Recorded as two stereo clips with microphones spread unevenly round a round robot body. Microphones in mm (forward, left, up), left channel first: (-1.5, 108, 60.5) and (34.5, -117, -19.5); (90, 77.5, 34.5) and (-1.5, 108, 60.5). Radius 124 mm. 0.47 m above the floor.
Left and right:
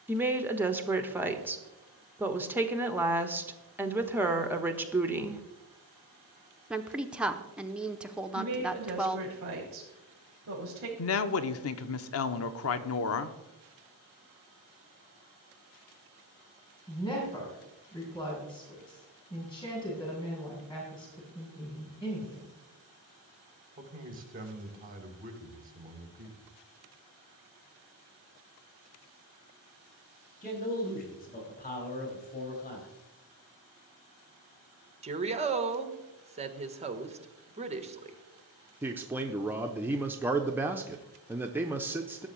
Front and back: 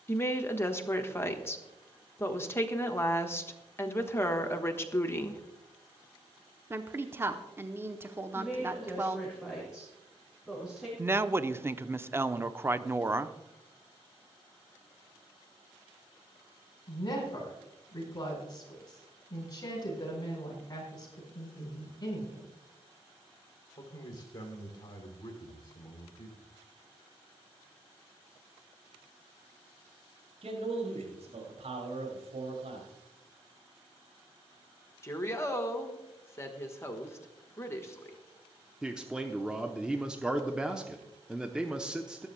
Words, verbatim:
He made a desperate fight, but was taken at last, and with her a rich booty. I'm pretty tough and mean to hold on to that twelve. Now what do you think of Miss Eleanor? Cried Nora. Never, replied the Swiss, enchanted that a man like Athos could think him anything. How can we stem the tide of wickedness among the people? Get no illusions about the power of the former class. Cheerio, said his host, Britishly. He explained to Rob that he must guard the basket, and that they must sit still.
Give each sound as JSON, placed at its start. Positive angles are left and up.
{"t": 0.1, "sound": "a woman speaking", "azimuth_deg": -30, "distance_m": 1.2}
{"t": 6.7, "sound": "a woman speaking", "azimuth_deg": -125, "distance_m": 0.8}
{"t": 8.3, "sound": "a woman speaking", "azimuth_deg": -105, "distance_m": 6.0}
{"t": 11.0, "sound": "a woman speaking", "azimuth_deg": 90, "distance_m": 0.9}
{"t": 16.9, "sound": "a woman speaking", "azimuth_deg": 25, "distance_m": 8.0}
{"t": 23.8, "sound": "a man speaking", "azimuth_deg": -45, "distance_m": 3.0}
{"t": 30.4, "sound": "a man speaking", "azimuth_deg": 160, "distance_m": 5.0}
{"t": 35.0, "sound": "a woman speaking", "azimuth_deg": -55, "distance_m": 1.3}
{"t": 38.8, "sound": "a man speaking", "azimuth_deg": -95, "distance_m": 0.8}